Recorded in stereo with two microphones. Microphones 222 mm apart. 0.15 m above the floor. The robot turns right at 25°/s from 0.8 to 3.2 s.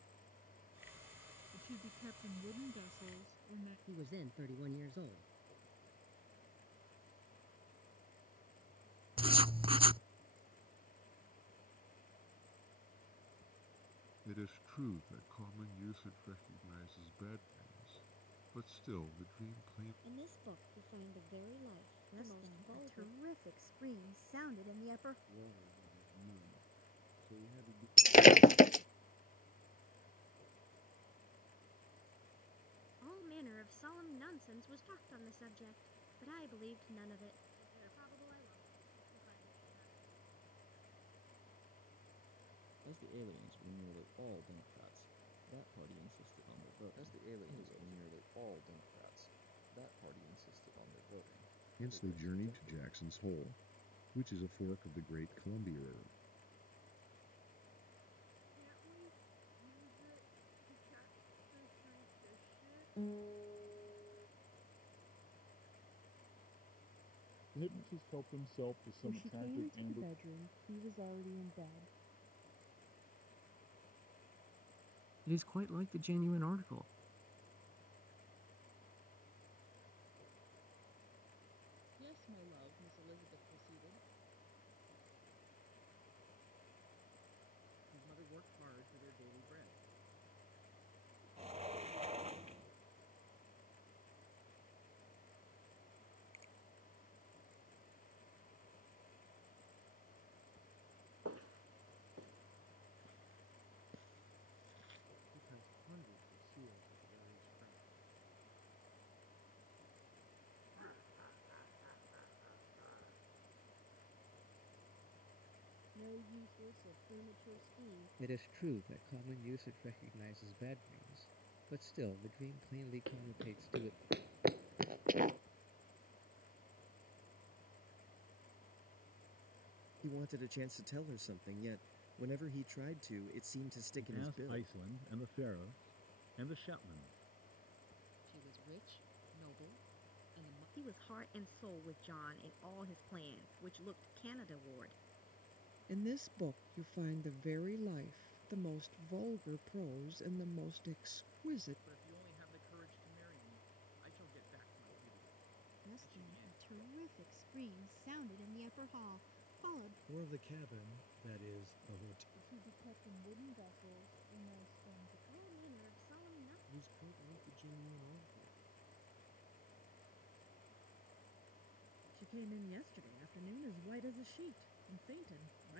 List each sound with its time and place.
1.5 s a woman speaking: 170° right; by 3.8 s 130° right
3.9 s a man speaking: 50° right (ahead or behind)
9.2 s writing: 25° right (ahead or behind)
14.2 s a man speaking: 5° right (ahead or behind)
20.0 s a woman speaking: 60° right (ahead or behind)
22.1 s a woman speaking: 60° right (ahead or behind)
25.3 s a man speaking: 50° right (ahead or behind)
28.0 s breaking glass: 35° left (ahead or behind)
33.0 s a woman speaking: 5° left (ahead or behind)
37.6 s a woman speaking: 70° right (ahead or behind)
42.9 s a man speaking: 60° right (ahead or behind)
47.0 s a man speaking: 40° right (ahead or behind)
51.8 s a man speaking: 60° left (ahead or behind)
58.6 s a woman speaking: 70° right (ahead or behind)
63.0 s a guitar: 25° left (ahead or behind)
67.5 s a man speaking: 20° left (ahead or behind)
69.0 s a woman speaking: 35° right (ahead or behind)
75.3 s a man speaking: 10° right (ahead or behind)
82.0 s a woman speaking: 50° right (ahead or behind)
87.9 s a man speaking: 60° right (ahead or behind)
91.4 s a sliding door: 25° right (ahead or behind)
96.3 s a finger snap: 25° right (ahead or behind)
101.2 s footsteps: 80° right; by 105.0 s 55° right (ahead or behind)
105.3 s a man speaking: 80° right
110.7 s laughter: 70° right (ahead or behind)
116.0 s a woman speaking: 60° right (ahead or behind)
118.2 s a man speaking: 40° right (ahead or behind)
123.1 s running footsteps: 70° right (ahead or behind); by 125.4 s 35° right (ahead or behind)
130.0 s a man speaking: 60° right (ahead or behind)
134.0 s a man speaking: 60° right (ahead or behind)
138.3 s a woman speaking: 75° right (ahead or behind)
140.8 s a woman speaking: 5° left (ahead or behind)
145.9 s a woman speaking: 35° right (ahead or behind)
151.9 s a man speaking: 70° right (ahead or behind)
155.8 s a woman speaking: 35° right (ahead or behind)
160.1 s a man speaking: 35° right (ahead or behind)
162.3 s a woman speaking: 35° right (ahead or behind)
165.3 s a woman speaking: 60° right (ahead or behind)
166.7 s a man speaking: 70° right (ahead or behind)
172.1 s a woman speaking: 60° right (ahead or behind)